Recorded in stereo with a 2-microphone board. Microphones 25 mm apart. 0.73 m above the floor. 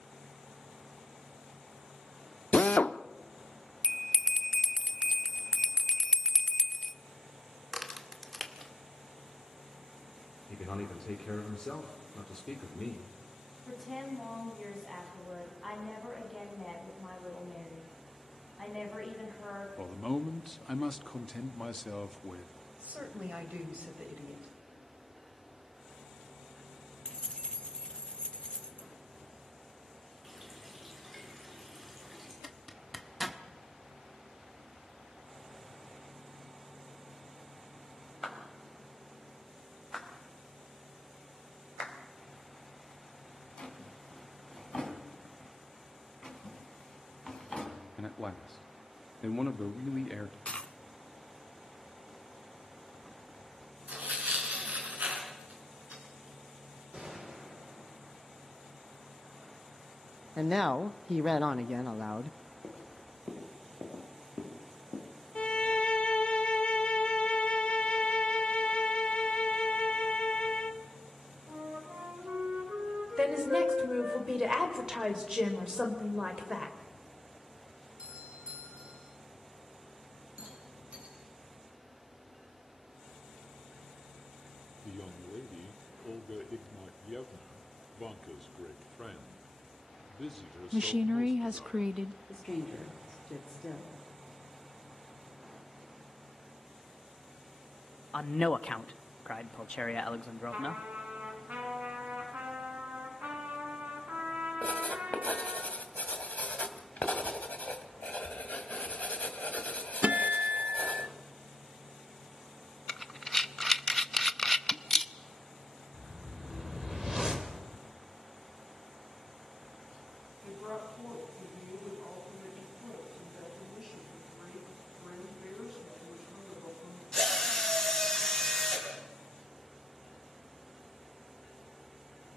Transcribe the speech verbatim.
He can not even take care of himself, not to speak of me. For ten long years afterward, I never again met with my little Mary. I never even heard... For the moment, I must content myself with... Certainly I do, said the idiot. And at last, in one of the really air And now, he read on again aloud. Then his next move will be to advertise Jim or something like that. The young lady, Olga Ignatyevna, Vanka's great friend. Machinery has created. The stranger stood still. On no account, cried Pulcheria Alexandrovna.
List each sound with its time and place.
2.5 s a drill: 85° left, 0.6 m
3.8 s a bell: 5° left (ahead or behind), 0.7 m
7.7 s a crack: 10° left (ahead or behind), 2 m
10.5 s a man speaking: 30° left (ahead or behind), 2.5 m
13.7 s a woman speaking: 10° right (ahead or behind), 6.5 m
19.8 s a man speaking: 15° left (ahead or behind), 0.9 m
22.8 s a woman speaking: 65° right (ahead or behind), 3 m
27.1 s keys jangling: 50° left (ahead or behind), 1.2 m
30.2 s a running tap: 10° right (ahead or behind), 7.5 m
32.4 s a zipper: 10° right (ahead or behind), 1.3 m
38.2 s a clap: 20° left (ahead or behind), 4 m
43.6 s a drawer: 40° left (ahead or behind), 3 m
48.0 s a man speaking: 10° left (ahead or behind), 1.0 m
50.5 s a dropped coin: 45° left (ahead or behind), 0.8 m
53.9 s tearing paper: 75° right (ahead or behind), 5.5 m
56.9 s a gunshot: 60° right (ahead or behind), 8 m
60.4 s a man speaking: 15° right (ahead or behind), 0.5 m
62.6 s footsteps: 60° right (ahead or behind), 6.5 m; by 65.0 s 80° right, 5 m
65.3 s a violin: 50° left (ahead or behind), 1.8 m
71.5 s a flute: 60° right (ahead or behind), 4 m
73.2 s a woman speaking: 25° right (ahead or behind), 3.5 m
78.0 s a doorbell: 45° right (ahead or behind), 8 m
80.4 s a rattle: 65° right (ahead or behind), 6.5 m
84.8 s a man speaking: 20° left (ahead or behind), 1.4 m
90.7 s a woman speaking: 30° right (ahead or behind), 0.6 m
92.3 s a woman speaking: 30° left (ahead or behind), 2 m
98.1 s a man speaking: 45° left (ahead or behind), 0.7 m
100.5 s a trumpet: 85° right, 4.5 m
104.6 s writing: 80° left, 2 m
110.0 s a guitar: 70° right (ahead or behind), 0.6 m
112.9 s breathing: 25° left (ahead or behind), 0.6 m
115.9 s a whoosh: 35° right (ahead or behind), 3 m
120.4 s a woman speaking: 15° right (ahead or behind), 8.5 m
127.1 s a drill: 30° left (ahead or behind), 5 m